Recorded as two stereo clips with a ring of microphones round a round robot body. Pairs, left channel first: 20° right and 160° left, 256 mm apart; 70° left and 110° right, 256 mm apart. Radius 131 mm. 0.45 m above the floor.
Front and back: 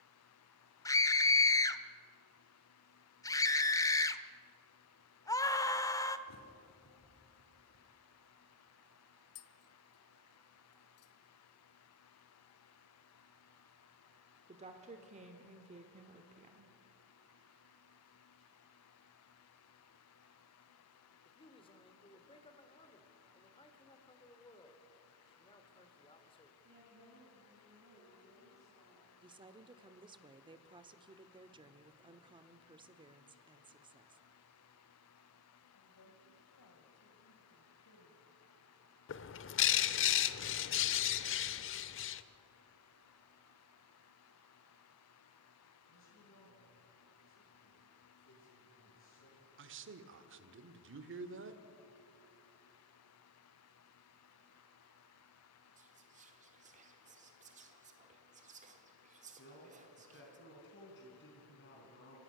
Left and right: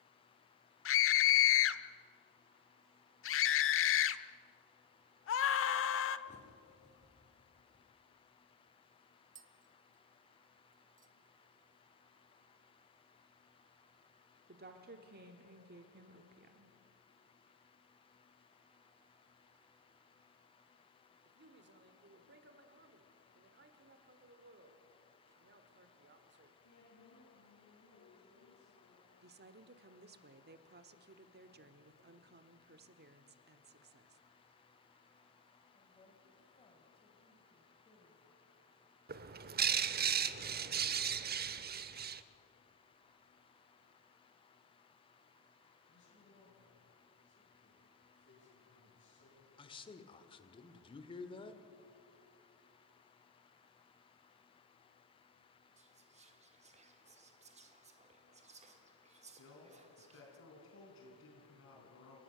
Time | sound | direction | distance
0.8 | a scream | 50° left | 1.1 m
6.3 | a bird | 5° left | 4 m
9.3 | tapping | 55° right | 1.2 m
14.5 | a woman speaking | 150° right | 1.2 m
21.2 | a man speaking | 85° right | 1.9 m
26.6 | a woman speaking | 90° left | 9.5 m
29.2 | a woman speaking | 140° right | 1.1 m
35.8 | a woman speaking | straight ahead | 3 m
39.1 | a bird | 60° right | 0.7 m
45.9 | a man speaking | 20° left | 10 m
49.6 | a man speaking | 135° left | 1.3 m
55.8 | whispering | 160° right | 1.2 m
59.4 | a man speaking | 25° left | 4 m